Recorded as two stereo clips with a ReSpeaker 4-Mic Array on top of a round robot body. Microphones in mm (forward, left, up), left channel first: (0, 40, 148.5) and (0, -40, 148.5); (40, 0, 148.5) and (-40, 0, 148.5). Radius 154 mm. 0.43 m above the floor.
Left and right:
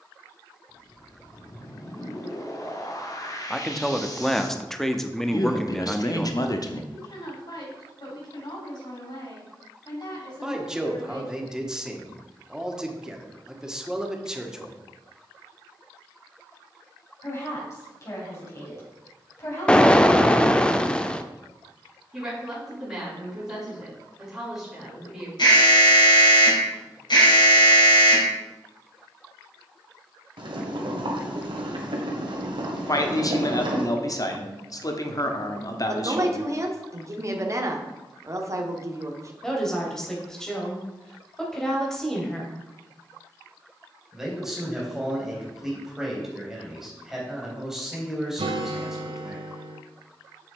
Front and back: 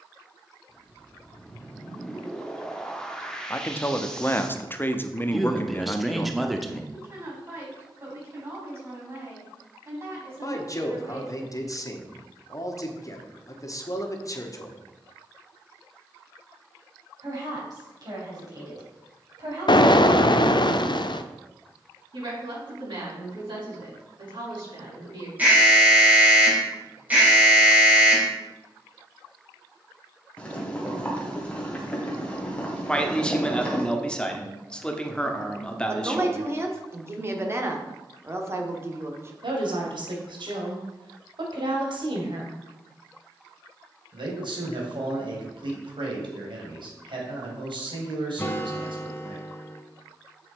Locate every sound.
0.7 s a whoosh: 80° left, 1.5 m
3.5 s a man speaking: 10° left, 1.0 m
5.3 s a man speaking: 90° left, 1.0 m
6.9 s a woman speaking: 125° left, 3.5 m
10.4 s a man speaking: 10° right, 1.5 m
17.2 s a woman speaking: 145° left, 4.5 m
19.7 s an explosion: 15° left, 0.7 m
22.1 s a woman speaking: 175° right, 5 m
25.4 s an alarm: 110° left, 3.5 m
30.4 s boiling: 75° right, 1.9 m
32.9 s a man speaking: 75° left, 1.5 m
35.9 s a woman speaking: 130° right, 1.5 m
39.4 s a woman speaking: 175° left, 2.5 m
44.1 s a man speaking: 175° right, 3 m
48.4 s a guitar: 65° right, 0.5 m